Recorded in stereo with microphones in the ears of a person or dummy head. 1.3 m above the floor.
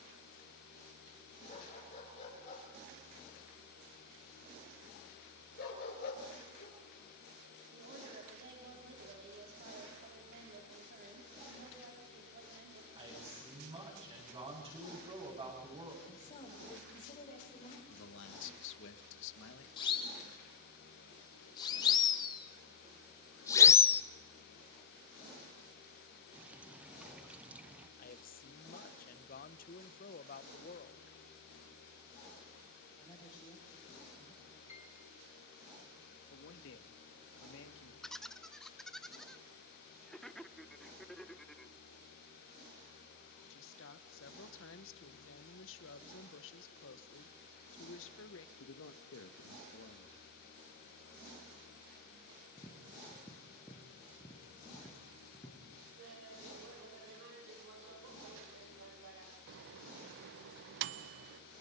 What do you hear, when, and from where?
1.5 s a dog barking: 35° left (ahead or behind), 6.5 m; by 6.8 s 65° left (ahead or behind), 7.5 m
7.7 s a woman speaking: 55° right (ahead or behind), 4 m
13.0 s a man speaking: 30° right (ahead or behind), 10 m
16.1 s a woman speaking: 40° left (ahead or behind), 4.5 m
17.9 s a man speaking: 70° left (ahead or behind), 1.7 m
19.8 s a siren: 25° left (ahead or behind), 3.5 m; by 24.0 s 10° left (ahead or behind), 0.5 m
26.3 s dripping: 10° right (ahead or behind), 0.5 m
28.0 s a man speaking: 45° left (ahead or behind), 0.9 m
33.0 s a woman speaking: 20° left (ahead or behind), 8.5 m
34.7 s a piano: 35° left (ahead or behind), 4.5 m
36.3 s a man speaking: 70° left (ahead or behind), 1.5 m
38.0 s laughter: 5° left (ahead or behind), 0.8 m
43.5 s a woman speaking: 65° left (ahead or behind), 1.3 m
48.6 s a man speaking: 75° left (ahead or behind), 1.1 m
52.6 s tapping: 10° left (ahead or behind), 5.5 m
56.0 s laughter: 85° right, 5 m
59.5 s a microwave: 65° right (ahead or behind), 0.7 m